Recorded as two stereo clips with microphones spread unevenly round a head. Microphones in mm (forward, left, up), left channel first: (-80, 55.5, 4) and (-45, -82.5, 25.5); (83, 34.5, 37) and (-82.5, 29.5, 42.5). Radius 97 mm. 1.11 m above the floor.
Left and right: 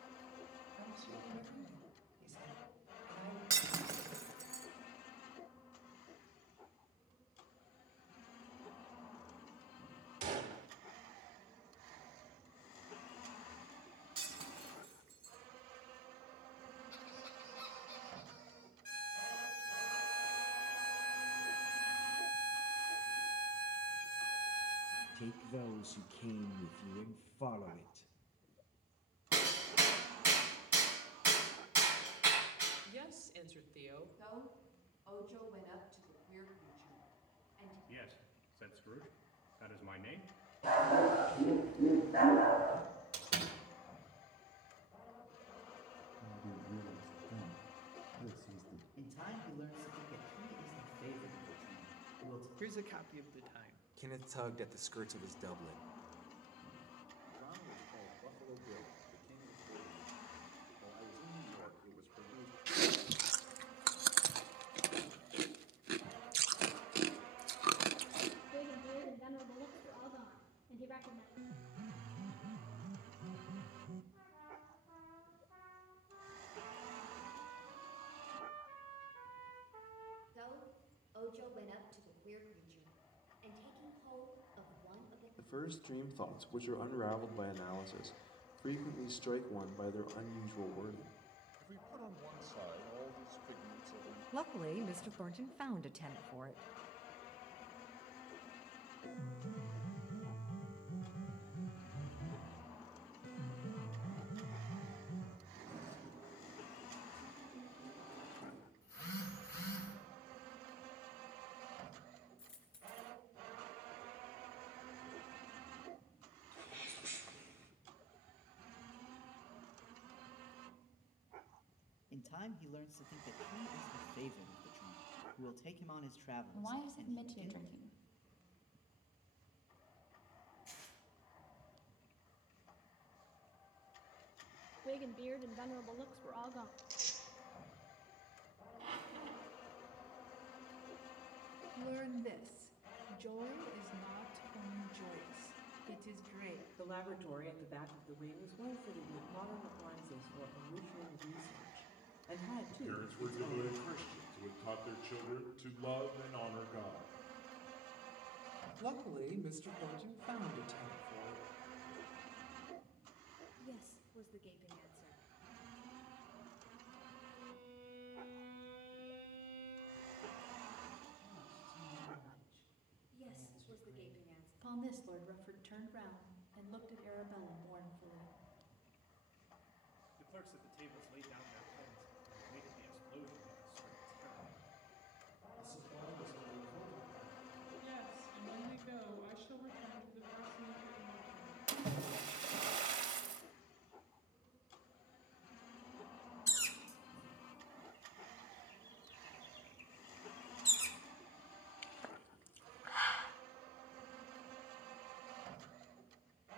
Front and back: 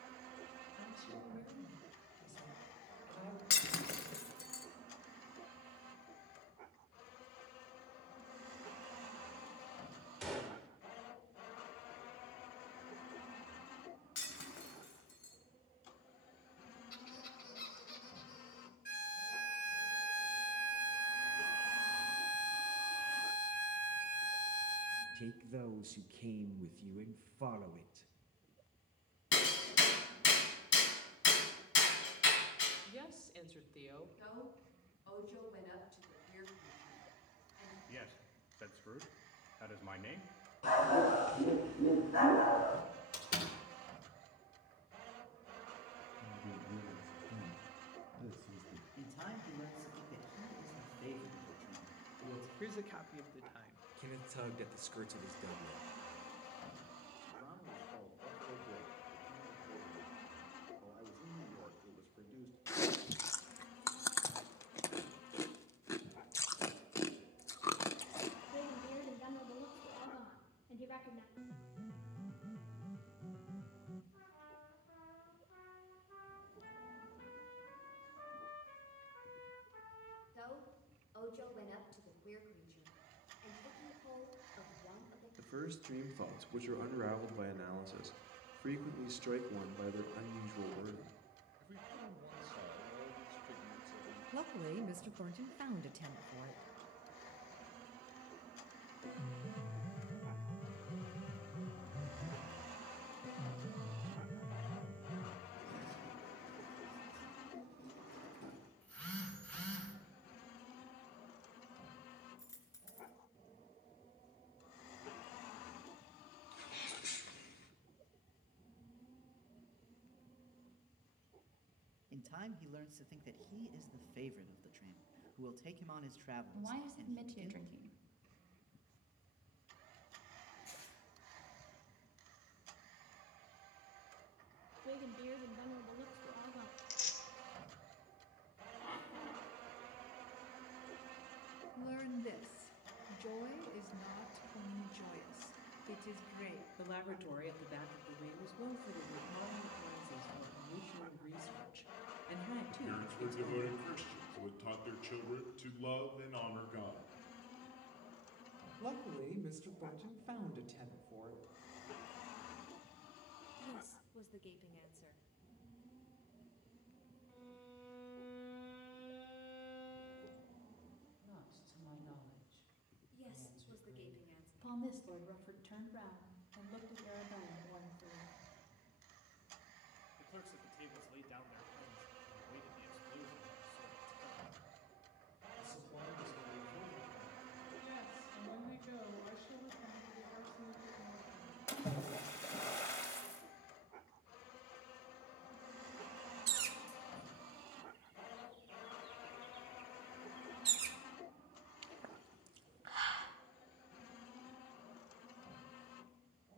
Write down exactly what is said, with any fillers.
Take those who came with you and follow it. Yes, answered Theo. So, Ojo went up to the peer creature. And yes, said Scrooge. That is my name. In time, he learned something that he is the favorite of the time. Well, here's a copy of the time. Kenneth tugged at the skirts of his doublet. John was called Buffalo Bill. While I was in New York, it was produced. Baby beard and venerable looks were all gone, and he recognized them. So, Ojo went up to the queer creature. The first dream thoughts, which are unraveled by analysis, frequently strike one by their unusual wording. If we put on one side all these figments of... Luckily, Mister Thornton found a tenant for it. In time, he learns to think that he is the favorite of the tramp, who will take him on his travels. Why is it Mitya drinking? Wig and beard and venerable looks were all gone. Learn this. Joy is not only joyous, it is great. The laboratory at the back of the wing was well fitted with modern appliances for unusual research. And had, too, parents were devoted Christians who had taught their children to love and honor God. Luckily, Mister Thornton found a tenant for it. Yes, was the gaping answer. Yes, was the gaping answer. Upon this, Lord Rufford turned round and looked at Arabella mournfully. The clerks at the tables laid down their pens and waited the explosion of a certain time. The supply was already full. Yes, and when we go, I shall return to the first meeting in the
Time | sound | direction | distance
0.8 | a woman speaking | 30° right | 4.5 m
3.5 | breaking glass | 20° right | 1.2 m
10.2 | a gunshot | 85° right | 1.3 m
14.2 | breaking glass | 15° right | 4 m
16.9 | a squeak | 30° left | 3 m
18.9 | a violin | 45° right | 1.9 m
25.1 | a man speaking | 145° left | 0.6 m
29.3 | hammering | straight ahead | 3 m
32.9 | a woman speaking | 85° right | 1.8 m
34.2 | a woman speaking | 15° left | 7 m
37.9 | a man speaking | 85° left | 1.3 m
40.6 | a dog barking | 45° left | 3.5 m
43.1 | a door slam | 35° right | 3.5 m
46.2 | a man speaking | 160° left | 1.7 m
49.0 | a man speaking | 50° left | 3.5 m
52.6 | a man speaking | 90° right | 1.0 m
54.0 | a man speaking | 145° right | 1.0 m
57.3 | a man speaking | 100° right | 1.2 m
62.7 | chewing | 70° right | 0.5 m
68.5 | a woman speaking | 45° left | 2 m
71.3 | a piano | 90° right | 0.6 m
74.1 | a trumpet | 5° left | 6 m
80.3 | a woman speaking | 30° right | 4.5 m
85.4 | a man speaking | 160° left | 1.2 m
91.6 | a man speaking | 145° right | 1.1 m
94.3 | a woman speaking | 165° right | 0.6 m
99.0 | a piano | 85° left | 2 m
105.5 | a sliding door | 25° left | 5.5 m
108.8 | a phone buzzing | 85° left | 4 m
112.4 | a dropped coin | 70° left | 2 m
116.5 | a sneeze | 20° left | 2.5 m
122.1 | a man speaking | 140° left | 0.9 m
126.5 | a woman speaking | 150° left | 2.0 m
130.7 | tearing paper | 55° left | 6 m
134.8 | a woman speaking | 165° right | 0.7 m
136.8 | tearing paper | 15° right | 2.5 m
138.8 | a squeak | 80° right | 1.6 m
141.8 | a woman speaking | 30° right | 1.5 m
146.8 | a woman speaking | 25° left | 2.0 m
152.7 | a man speaking | 35° left | 2.5 m
158.8 | a woman speaking | 105° right | 1.2 m
163.6 | a woman speaking | 50° left | 1.2 m
167.3 | a violin | 80° right | 3 m
171.2 | a woman speaking | 65° left | 6.5 m
173.1 | a woman speaking | 45° left | 2 m
174.6 | a woman speaking | 55° right | 3 m
180.2 | a man speaking | 50° left | 2 m
185.6 | a man speaking | 30° left | 8 m
187.8 | a woman speaking | 40° right | 4.5 m
191.7 | a splash | 75° right | 1.5 m
196.5 | a bird | 170° left | 1.3 m
201.8 | a pop | straight behind | 1.0 m